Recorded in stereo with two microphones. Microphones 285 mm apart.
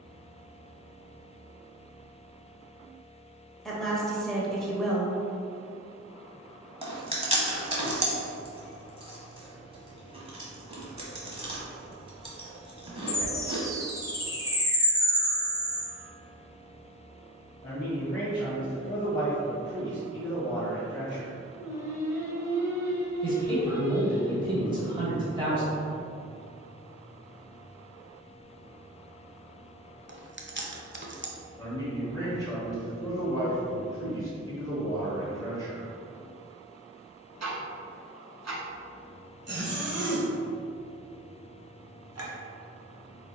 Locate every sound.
3.6 s a woman speaking: centre (ahead or behind), 0.9 m
6.8 s chewing: 20° right (ahead or behind), 1.0 m
13.1 s a chime: 15° right (ahead or behind), 1.7 m
17.6 s a man speaking: 15° left (ahead or behind), 1.3 m
21.6 s singing: 10° right (ahead or behind), 0.9 m
23.2 s a man speaking: 15° right (ahead or behind), 1.4 m
30.1 s chewing: 40° right (ahead or behind), 0.6 m
31.6 s a man speaking: 15° left (ahead or behind), 1.5 m
37.4 s ticking: 65° right (ahead or behind), 0.8 m
39.5 s a zipper: 45° right (ahead or behind), 1.0 m
42.1 s a clink: 60° right (ahead or behind), 1.2 m